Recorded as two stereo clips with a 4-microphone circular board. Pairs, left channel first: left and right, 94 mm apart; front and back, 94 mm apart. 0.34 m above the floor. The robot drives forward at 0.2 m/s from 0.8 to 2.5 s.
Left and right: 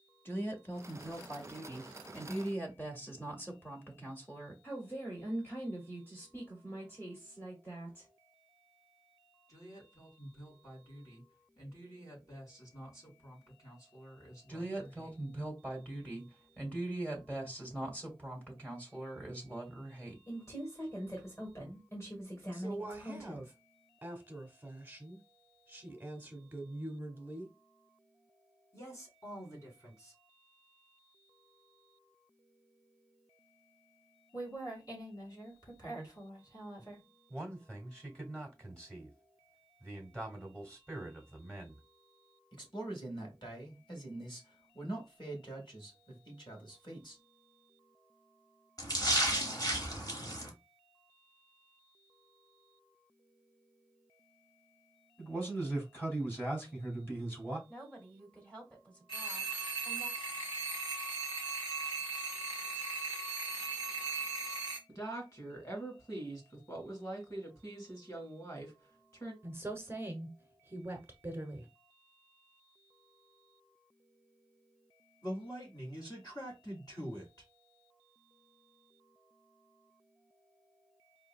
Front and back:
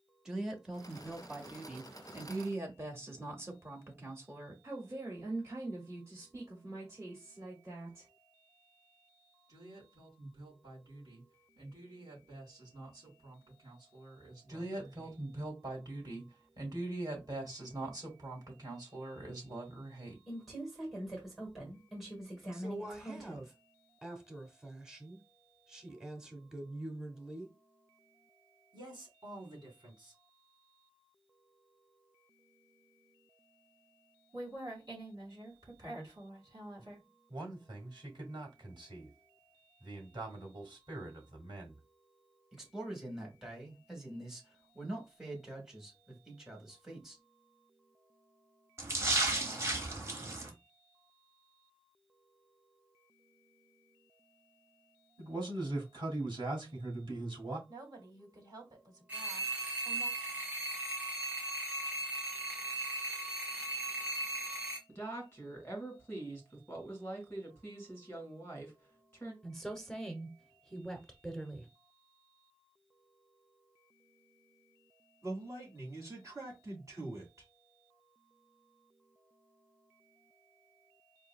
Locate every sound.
0.2 s a woman speaking: 105° left, 0.9 m; by 4.5 s 140° left, 1.0 m
4.6 s a woman speaking: 140° left, 1.6 m
9.5 s a woman speaking: 140° left, 3.5 m
14.5 s a woman speaking: 160° left, 1.9 m
20.3 s a woman speaking: 90° left, 1.4 m
22.5 s a woman speaking: 110° right, 1.0 m
28.7 s a man speaking: 145° left, 2.5 m
34.3 s a woman speaking: 135° left, 2.5 m
37.3 s a man speaking: 170° left, 1.5 m
42.5 s a man speaking: 95° left, 1.6 m
48.8 s a splash: 125° left, 1.0 m
55.2 s a man speaking: 155° left, 2 m
57.7 s a woman speaking: 165° left, 1.7 m
59.1 s a phone ringing: 110° left, 1.5 m
64.9 s a woman speaking: 60° left, 1.7 m
69.4 s a woman speaking: 85° right, 1.1 m
75.2 s a man speaking: 130° left, 3 m